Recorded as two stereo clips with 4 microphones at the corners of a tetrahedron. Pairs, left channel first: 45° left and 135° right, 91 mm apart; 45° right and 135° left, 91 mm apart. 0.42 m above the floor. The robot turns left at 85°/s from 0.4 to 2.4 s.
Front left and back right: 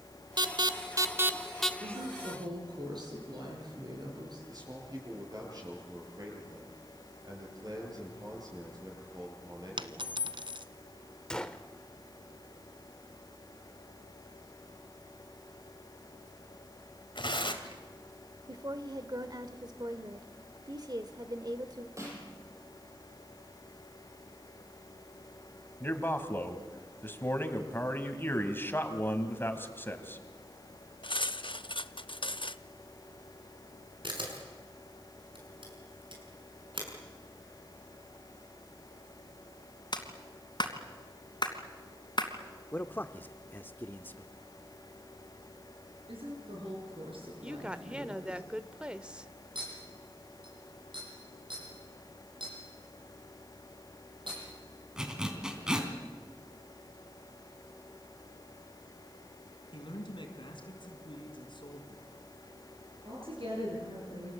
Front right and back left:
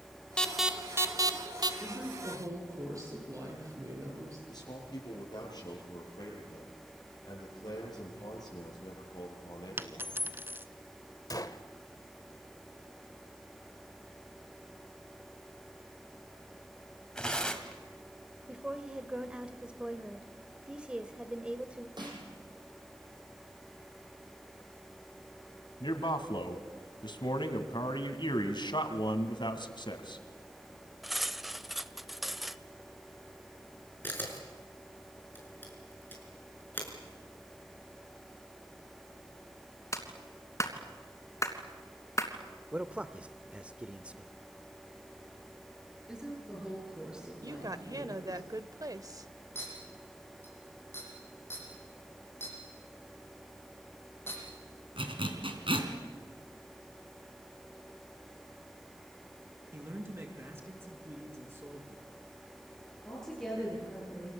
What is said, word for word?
Isn't the whole course of life made up of the small people without children who are afraid of them, and the clams and pond snails never called upon anyone? Before he had grown out of his boyhood, Theseus had been able to... Near Baflo, this morning a party of Eries shot one without success. What o'clock is it? Asked Gideon Smith. Isn't the whole course of You got Hannah that good place. He learned to make baskets and fleets and sold them. Altogether, the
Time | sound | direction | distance
0.4 | an alarm | 125° right | 1.5 m
1.8 | a woman speaking | 125° right | 9.5 m
4.5 | a man speaking | 90° right | 9 m
9.8 | a dropped coin | 160° right | 1.1 m
11.3 | a gunshot | 35° right | 1.3 m
17.1 | tearing paper | 35° left | 2.5 m
18.5 | a woman speaking | 150° right | 1.2 m
22.0 | a snare drum | 170° left | 8 m
25.8 | a man speaking | 20° right | 2.5 m
31.0 | cutlery clinking | 45° left | 0.7 m
34.0 | a camera shutter | 115° right | 6 m
39.9 | a clap | 10° left | 3 m
42.7 | a man speaking | 80° left | 0.8 m
46.1 | a woman speaking | 145° right | 8 m
47.4 | a woman speaking | 150° left | 1.1 m
49.5 | a clink | 110° right | 9.5 m
55.0 | a zipper | 145° left | 3.5 m
59.7 | a man speaking | 70° left | 5 m
63.0 | a woman speaking | 130° right | 9.5 m